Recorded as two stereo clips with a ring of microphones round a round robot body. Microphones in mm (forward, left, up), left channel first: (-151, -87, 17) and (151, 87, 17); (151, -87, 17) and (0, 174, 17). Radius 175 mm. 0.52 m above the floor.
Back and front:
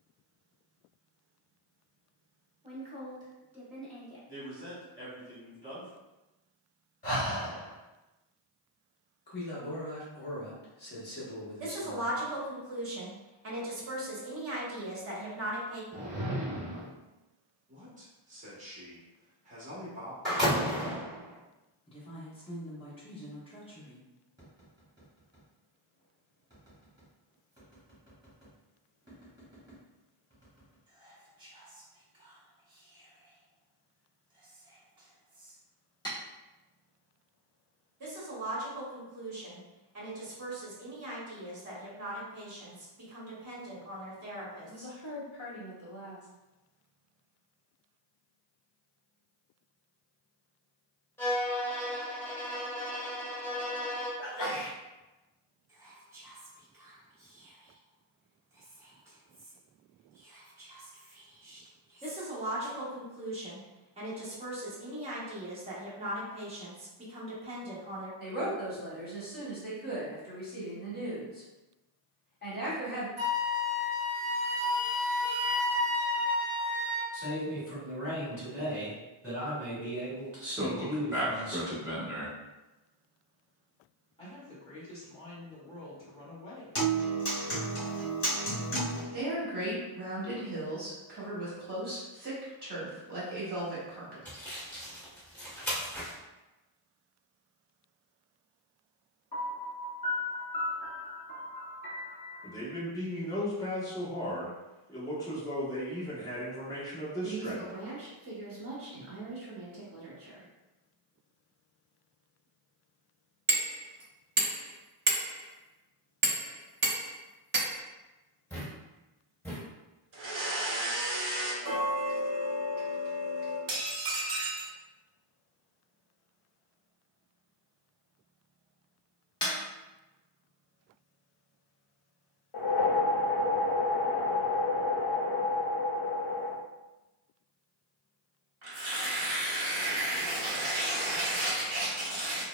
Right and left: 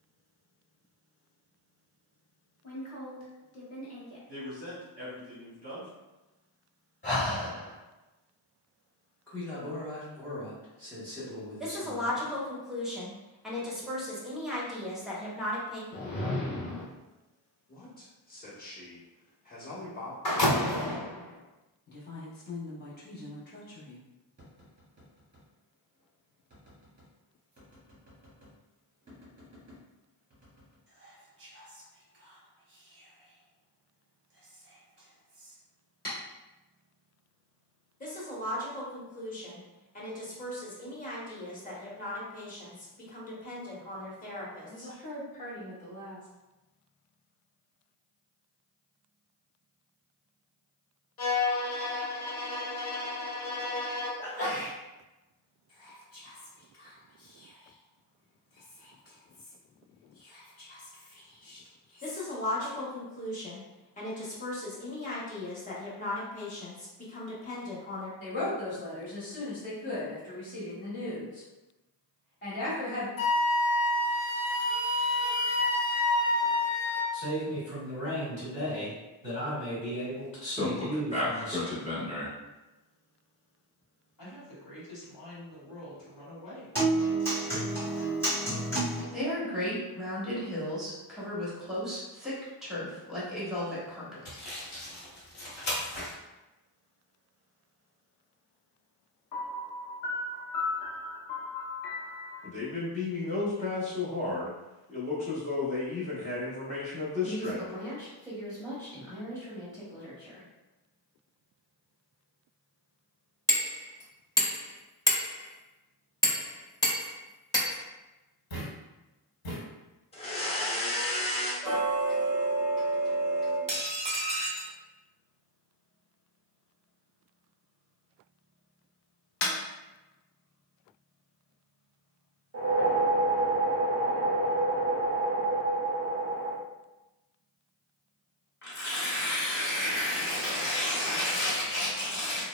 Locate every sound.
2.6 s a woman speaking: 40° right, 1.2 m; by 4.2 s 95° right, 0.7 m
4.3 s a man speaking: 95° left, 1.4 m
7.0 s breathing: 105° right, 1.5 m
9.3 s a man speaking: 135° right, 0.9 m
11.6 s a woman speaking: 35° left, 0.8 m
15.9 s a whoosh: 25° right, 0.8 m
17.7 s a man speaking: 25° right, 1.1 m
20.2 s a door slam: 60° right, 1.2 m
21.9 s a woman speaking: 85° right, 0.8 m
24.4 s tapping: 95° left, 1.4 m
30.9 s whispering: 100° left, 0.9 m
36.0 s tapping: 80° right, 1.3 m
38.0 s a woman speaking: 5° right, 1.0 m
44.6 s a woman speaking: 120° right, 0.9 m
51.2 s a violin: 65° right, 0.9 m
54.2 s a sneeze: 100° right, 1.6 m
55.7 s whispering: 50° right, 1.0 m
62.0 s a woman speaking: 25° right, 0.8 m
68.2 s a woman speaking: 95° right, 1.3 m
73.2 s a flute: 20° right, 0.8 m
77.1 s a man speaking: 70° right, 1.7 m
80.6 s a man speaking: 35° right, 0.9 m
84.2 s a woman speaking: 80° right, 1.5 m
86.8 s a guitar: 135° right, 1.5 m
89.1 s a woman speaking: 35° left, 1.0 m
94.2 s sawing: 65° right, 1.3 m
99.3 s a piano: 80° right, 0.8 m
102.4 s a man speaking: 85° right, 0.8 m
107.2 s a woman speaking: 20° left, 1.0 m
113.5 s hammering: 5° left, 1.0 m
118.5 s a thud: 65° right, 1.3 m
120.1 s a blender: straight ahead, 0.7 m
121.6 s ticking: 30° left, 0.9 m
123.7 s dishes clattering: 60° left, 0.6 m
129.4 s a snare drum: 75° right, 0.6 m
132.5 s a whoosh: 175° left, 0.6 m
138.6 s tearing paper: 15° right, 1.2 m